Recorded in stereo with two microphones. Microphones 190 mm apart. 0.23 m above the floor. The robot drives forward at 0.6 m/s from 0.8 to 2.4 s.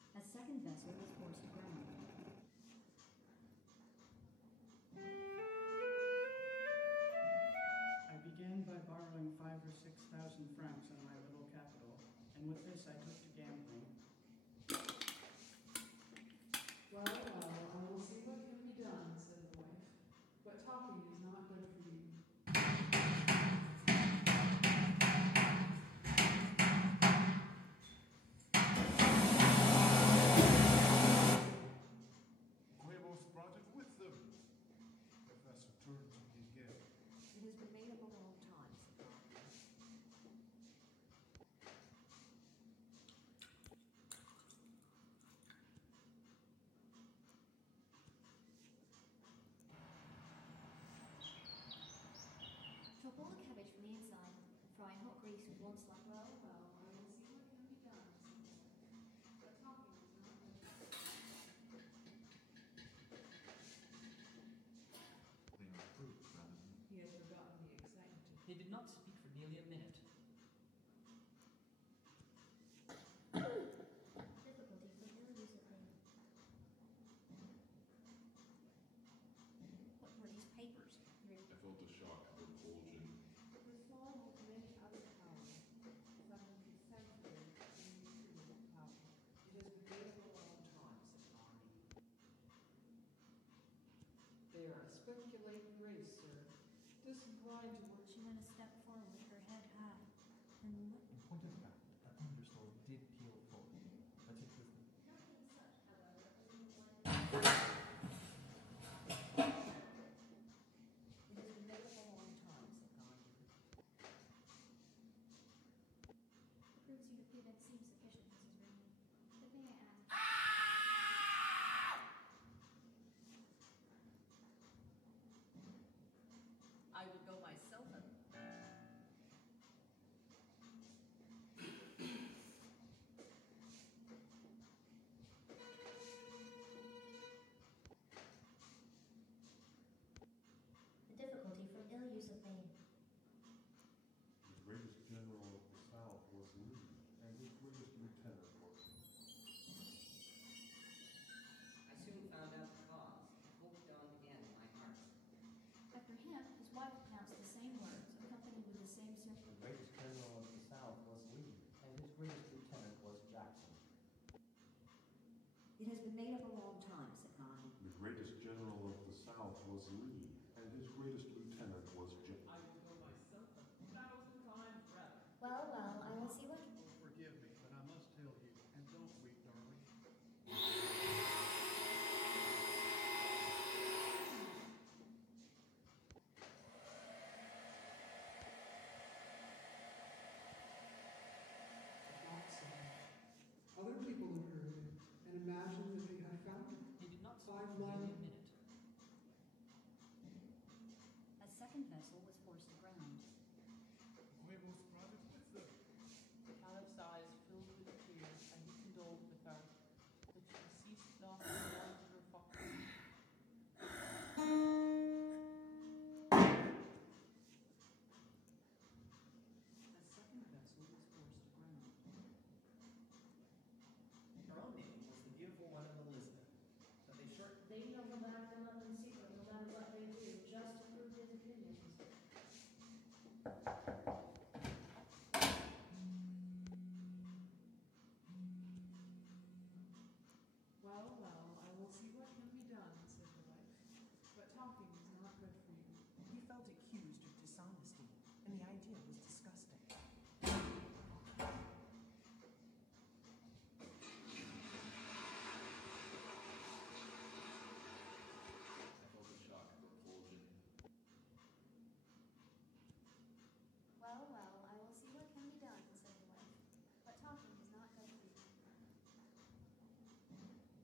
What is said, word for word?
A second vessel was forced aground. I began by borrowing five or six thousand francs on my little capital, and with this I took to gambling. Well, well, I will see what can be done, said the wife, but talking is not good for you. Huevos brought it with them. Professor turned to Miguel. It has been made up a long time, said the doctor. Chop all the cabbage from the inside and fry in hot grease with one slice. Well, well, I will see what can be done, but talking is not good. They are fruit rather than... He has forgotten the excitement. He did not speak for nearly a minute. Difficulty for no use of thing. What were these papers? I felt a shock of repulsion. The small was many other powers. Some consensual and retributive power. It has been made up a long time, said Henri. They are a speculating race, sir. Disinclined to work. She went a step forward, her head high, and looked. In point of fact, that thunderstorm did peal forward, but it was nothing such, however, as in one. It has been made up a long time, said Gandhi. The proofs you have given seem sufficient, Missus Ringley. But may I ask? I will go myself and... The difficulty from ill use of pain. The greatest general of the South was Lee, and his greatest lieutenant was... I soon found out the cause. Hope dawned again in my heart. But for him, his wife pronounced the same words, accompanied with the same circle. The greatest general of the South was Lee, and his greatest lieutenant was Jackson. It has been made up a long time, said Gandhi. The greatest general of the South was Lee, and his greatest lieutenant was Jackson. I will go myself a thousand times rather. Well, well, I will see what... Oh, forgive me, but I must tell you, and don't weep, darling. Other people have heard it and imagined that they had found it. He did not find one minute. A second vessel was forced aground. Huevos brought it with them. Caleb's eyes filled with tears, and he condoled with her that she ceased not to belong to her father. A second vessel was forced aground. Her own name was the beautiful one of Elizabeth, but they short. They know the matter and love in secret, no matter what they do, just to prove his opinions. Well, well, I will see what can be done, said the wife, but talking is not good for you. He felt accused of dishonesty, and the idea was disgusting. Well, well, I will see what can be done, said the wife, but talking is not good for you.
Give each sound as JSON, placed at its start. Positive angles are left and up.
{"t": 0.1, "sound": "a woman speaking", "side_deg": 10, "distance_m": 3.5}
{"t": 5.0, "sound": "a flute", "side_deg": -65, "distance_m": 0.7}
{"t": 8.1, "sound": "a man speaking", "side_deg": 10, "distance_m": 2.5}
{"t": 14.7, "sound": "crushing", "side_deg": 0, "distance_m": 0.8}
{"t": 16.9, "sound": "a woman speaking", "side_deg": -55, "distance_m": 4.0}
{"t": 22.5, "sound": "hammering", "side_deg": -50, "distance_m": 0.5}
{"t": 28.8, "sound": "a hair dryer", "side_deg": 25, "distance_m": 1.8}
{"t": 30.4, "sound": "a sliding door", "side_deg": -80, "distance_m": 5.0}
{"t": 32.7, "sound": "a man speaking", "side_deg": 5, "distance_m": 1.3}
{"t": 37.3, "sound": "a woman speaking", "side_deg": -30, "distance_m": 1.8}
{"t": 43.1, "sound": "chewing", "side_deg": 30, "distance_m": 1.1}
{"t": 49.7, "sound": "a bird", "side_deg": 35, "distance_m": 1.3}
{"t": 53.0, "sound": "a woman speaking", "side_deg": -40, "distance_m": 2.5}
{"t": 56.0, "sound": "a woman speaking", "side_deg": -60, "distance_m": 3.0}
{"t": 60.6, "sound": "dishes clattering", "side_deg": -65, "distance_m": 1.5}
{"t": 65.6, "sound": "a man speaking", "side_deg": 15, "distance_m": 1.7}
{"t": 66.9, "sound": "a woman speaking", "side_deg": -65, "distance_m": 3.5}
{"t": 68.5, "sound": "a man speaking", "side_deg": -45, "distance_m": 1.6}
{"t": 72.9, "sound": "running footsteps", "side_deg": -15, "distance_m": 0.9}
{"t": 74.3, "sound": "a woman speaking", "side_deg": -55, "distance_m": 1.7}
{"t": 80.0, "sound": "a woman speaking", "side_deg": -5, "distance_m": 1.2}
{"t": 81.5, "sound": "a man speaking", "side_deg": -45, "distance_m": 3.0}
{"t": 83.5, "sound": "a woman speaking", "side_deg": -20, "distance_m": 3.0}
{"t": 89.5, "sound": "a woman speaking", "side_deg": -45, "distance_m": 4.5}
{"t": 94.5, "sound": "a woman speaking", "side_deg": -40, "distance_m": 3.5}
{"t": 98.1, "sound": "a woman speaking", "side_deg": -40, "distance_m": 1.5}
{"t": 101.1, "sound": "a man speaking", "side_deg": 35, "distance_m": 1.2}
{"t": 105.0, "sound": "a woman speaking", "side_deg": -80, "distance_m": 5.0}
{"t": 107.0, "sound": "a dog barking", "side_deg": -30, "distance_m": 2.0}
{"t": 109.7, "sound": "a gunshot", "side_deg": -60, "distance_m": 2.0}
{"t": 111.3, "sound": "a woman speaking", "side_deg": 25, "distance_m": 1.2}
{"t": 116.8, "sound": "a woman speaking", "side_deg": -55, "distance_m": 3.5}
{"t": 120.1, "sound": "a scream", "side_deg": -10, "distance_m": 2.0}
{"t": 126.9, "sound": "a woman speaking", "side_deg": -10, "distance_m": 1.6}
{"t": 128.3, "sound": "a piano", "side_deg": -15, "distance_m": 4.5}
{"t": 131.6, "sound": "throat clearing", "side_deg": -55, "distance_m": 0.9}
{"t": 135.6, "sound": "a violin", "side_deg": -40, "distance_m": 1.4}
{"t": 141.1, "sound": "a woman speaking", "side_deg": 30, "distance_m": 1.3}
{"t": 144.4, "sound": "a man speaking", "side_deg": 25, "distance_m": 2.0}
{"t": 148.8, "sound": "a chime", "side_deg": -40, "distance_m": 4.5}
{"t": 151.9, "sound": "a man speaking", "side_deg": -50, "distance_m": 4.0}
{"t": 155.9, "sound": "a woman speaking", "side_deg": -30, "distance_m": 2.0}
{"t": 159.4, "sound": "a man speaking", "side_deg": 20, "distance_m": 1.3}
{"t": 165.8, "sound": "a woman speaking", "side_deg": -25, "distance_m": 2.5}
{"t": 167.8, "sound": "a man speaking", "side_deg": -30, "distance_m": 2.5}
{"t": 172.4, "sound": "a woman speaking", "side_deg": -45, "distance_m": 2.0}
{"t": 175.4, "sound": "a woman speaking", "side_deg": 30, "distance_m": 1.2}
{"t": 176.8, "sound": "a man speaking", "side_deg": -5, "distance_m": 1.3}
{"t": 180.5, "sound": "a blender", "side_deg": -65, "distance_m": 4.0}
{"t": 186.4, "sound": "a hair dryer", "side_deg": -60, "distance_m": 4.5}
{"t": 192.1, "sound": "a woman speaking", "side_deg": -65, "distance_m": 5.0}
{"t": 197.0, "sound": "a man speaking", "side_deg": 30, "distance_m": 1.3}
{"t": 201.4, "sound": "a woman speaking", "side_deg": 5, "distance_m": 1.1}
{"t": 204.3, "sound": "a man speaking", "side_deg": -50, "distance_m": 1.5}
{"t": 206.5, "sound": "a woman speaking", "side_deg": 15, "distance_m": 0.9}
{"t": 211.4, "sound": "a gasp", "side_deg": 10, "distance_m": 1.0}
{"t": 214.4, "sound": "a guitar", "side_deg": -75, "distance_m": 5.0}
{"t": 216.3, "sound": "hammering", "side_deg": -20, "distance_m": 0.5}
{"t": 219.9, "sound": "a woman speaking", "side_deg": -20, "distance_m": 2.5}
{"t": 224.5, "sound": "a man speaking", "side_deg": -55, "distance_m": 3.0}
{"t": 227.6, "sound": "a woman speaking", "side_deg": -50, "distance_m": 4.5}
{"t": 233.4, "sound": "knocking", "side_deg": -5, "distance_m": 0.8}
{"t": 235.9, "sound": "a phone buzzing", "side_deg": -60, "distance_m": 4.5}
{"t": 240.8, "sound": "a woman speaking", "side_deg": -65, "distance_m": 2.5}
{"t": 246.3, "sound": "a woman speaking", "side_deg": -15, "distance_m": 1.0}
{"t": 249.9, "sound": "a door slam", "side_deg": -75, "distance_m": 4.0}
{"t": 253.8, "sound": "a toilet flushing", "side_deg": 5, "distance_m": 1.3}
{"t": 259.0, "sound": "a man speaking", "side_deg": -60, "distance_m": 3.0}
{"t": 264.0, "sound": "a woman speaking", "side_deg": 15, "distance_m": 1.1}